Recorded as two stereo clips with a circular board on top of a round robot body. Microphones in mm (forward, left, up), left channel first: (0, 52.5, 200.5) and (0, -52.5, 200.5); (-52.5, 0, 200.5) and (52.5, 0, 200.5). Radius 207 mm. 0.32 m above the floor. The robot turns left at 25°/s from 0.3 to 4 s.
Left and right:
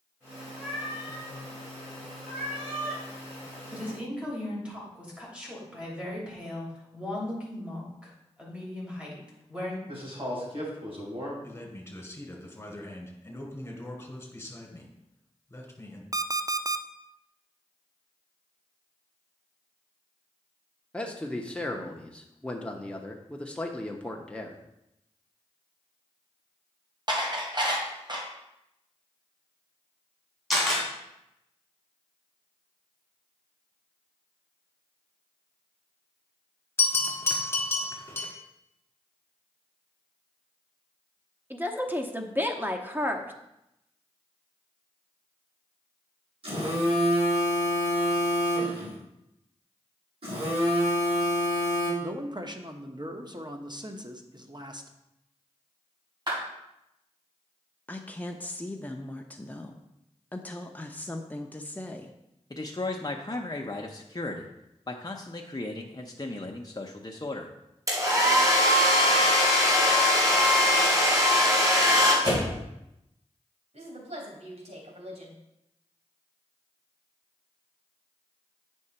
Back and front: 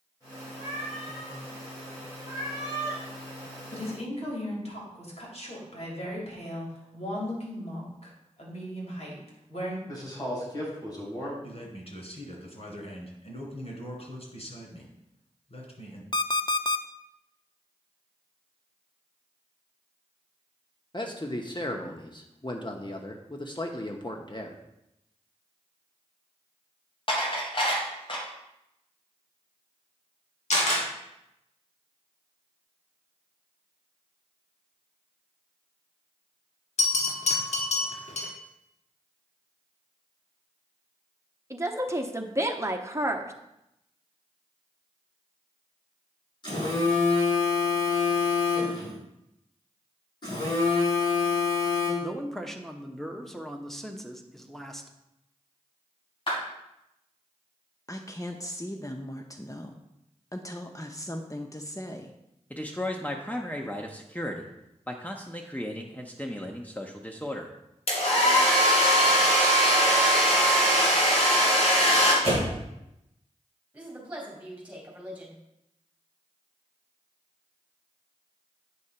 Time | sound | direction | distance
0.6 | a cat meowing | 15° right | 3.5 m
3.7 | a woman speaking | 160° right | 3 m
9.9 | a man speaking | 125° right | 3.5 m
11.4 | a man speaking | 160° left | 2.5 m
16.1 | an alarm clock | 140° right | 0.7 m
20.9 | a man speaking | 165° left | 1.0 m
27.1 | dishes clattering | 140° right | 1.8 m
30.5 | a camera shutter | straight behind | 3 m
36.8 | a bell | 160° left | 1.2 m
41.5 | a woman speaking | 35° right | 1.1 m
46.4 | a phone buzzing | 130° right | 5 m
52.0 | a man speaking | 95° right | 1.2 m
56.3 | a clap | 140° right | 4 m
57.9 | a woman speaking | 150° left | 0.9 m
62.5 | a man speaking | 110° left | 1.0 m
67.9 | a hair dryer | 150° right | 1.9 m
72.2 | a door slam | 145° right | 5 m
73.7 | a woman speaking | 75° right | 3 m